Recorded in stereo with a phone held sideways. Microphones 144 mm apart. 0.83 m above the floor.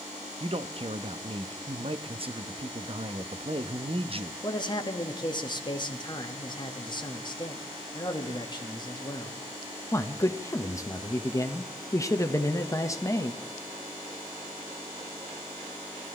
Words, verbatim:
You don't care about me. You might consider the people dying of the plague who need you. What has happened in the case of space and time has happened to some extent in other directions as well. Why, good heavens, Mother, we began. We should have been in it last May.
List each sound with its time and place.
0.4 s a man speaking: 40° right (ahead or behind), 0.7 m
4.4 s a man speaking: 30° left (ahead or behind), 1.4 m
9.9 s a man speaking: 20° left (ahead or behind), 0.9 m